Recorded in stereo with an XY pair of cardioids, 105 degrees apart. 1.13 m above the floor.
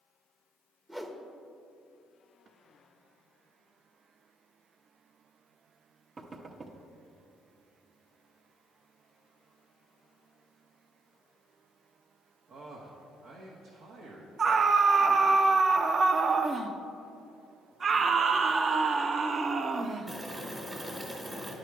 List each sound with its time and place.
0.9 s a whoosh: 10° right, 0.8 m
6.2 s knocking: 40° right, 0.7 m
12.5 s a man speaking: 65° right, 1.1 m
14.4 s a scream: 40° right, 0.6 m
20.1 s boiling: 20° right, 1.6 m